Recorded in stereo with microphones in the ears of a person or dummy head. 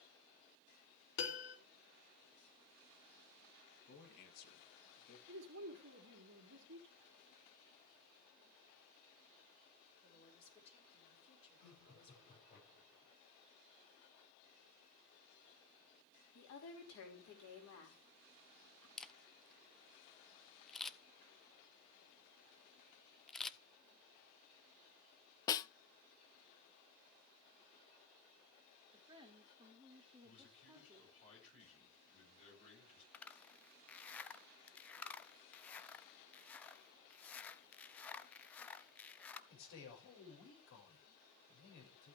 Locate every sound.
1.2 s a piano: 70° left (ahead or behind), 3.5 m
3.9 s a man speaking: 55° left (ahead or behind), 3 m
5.3 s a man speaking: 65° right (ahead or behind), 2 m
10.0 s a woman speaking: 30° left (ahead or behind), 5 m
11.6 s laughter: 55° left (ahead or behind), 8.5 m
16.4 s a woman speaking: 70° left (ahead or behind), 5.5 m
19.0 s a camera shutter: centre (ahead or behind), 0.7 m
25.5 s a snare drum: 20° left (ahead or behind), 0.5 m
28.9 s a woman speaking: 15° right (ahead or behind), 1.1 m
30.2 s a man speaking: 35° left (ahead or behind), 8.5 m
33.1 s a zipper: 10° left (ahead or behind), 0.7 m
39.5 s a man speaking: 75° left (ahead or behind), 6.5 m